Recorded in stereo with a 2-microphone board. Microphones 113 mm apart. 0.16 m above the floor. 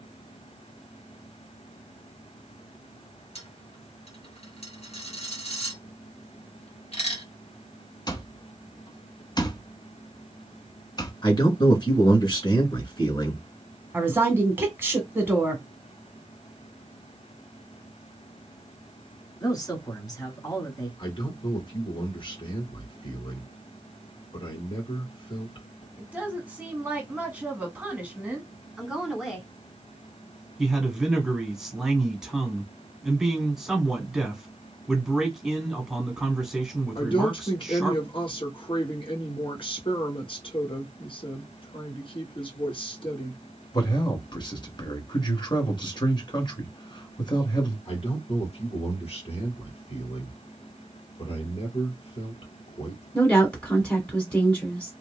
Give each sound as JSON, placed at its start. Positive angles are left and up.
{"t": 3.4, "sound": "a dropped coin", "side_deg": 65, "distance_m": 1.5}
{"t": 8.1, "sound": "an alarm clock", "side_deg": 40, "distance_m": 0.8}
{"t": 11.2, "sound": "a man speaking", "side_deg": 40, "distance_m": 1.9}
{"t": 13.9, "sound": "a woman speaking", "side_deg": -20, "distance_m": 1.1}
{"t": 19.4, "sound": "a man speaking", "side_deg": 35, "distance_m": 1.6}
{"t": 21.0, "sound": "a man speaking", "side_deg": 45, "distance_m": 2.5}
{"t": 26.0, "sound": "a woman speaking", "side_deg": -10, "distance_m": 1.2}
{"t": 28.8, "sound": "a woman speaking", "side_deg": -5, "distance_m": 1.5}
{"t": 30.6, "sound": "a man speaking", "side_deg": -5, "distance_m": 1.6}
{"t": 37.0, "sound": "a woman speaking", "side_deg": 50, "distance_m": 1.9}
{"t": 43.7, "sound": "a man speaking", "side_deg": 40, "distance_m": 1.7}
{"t": 47.9, "sound": "a man speaking", "side_deg": 60, "distance_m": 2.0}
{"t": 53.1, "sound": "a woman speaking", "side_deg": 10, "distance_m": 1.7}